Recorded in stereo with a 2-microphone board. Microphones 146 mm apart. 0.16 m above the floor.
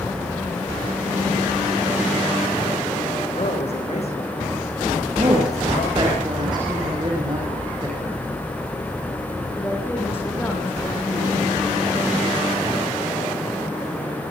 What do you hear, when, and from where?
3.2 s a man speaking: 45° left (ahead or behind), 8.5 m
5.1 s a woman speaking: 30° right (ahead or behind), 9.5 m
9.6 s a woman speaking: 15° left (ahead or behind), 9.5 m